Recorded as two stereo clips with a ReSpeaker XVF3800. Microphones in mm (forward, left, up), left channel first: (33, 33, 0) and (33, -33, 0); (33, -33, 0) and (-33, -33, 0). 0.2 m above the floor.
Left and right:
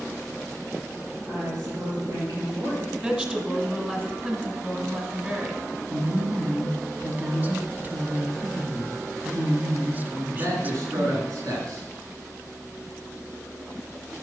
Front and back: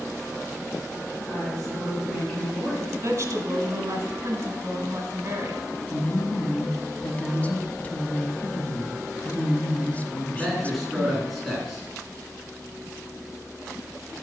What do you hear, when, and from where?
1.3 s a woman speaking: 85° right, 4.5 m; by 2.9 s 70° right, 4.5 m
3.0 s a woman speaking: 150° right, 1.6 m
5.9 s a woman speaking: 50° right, 1.2 m
10.3 s a man speaking: 90° right, 2.5 m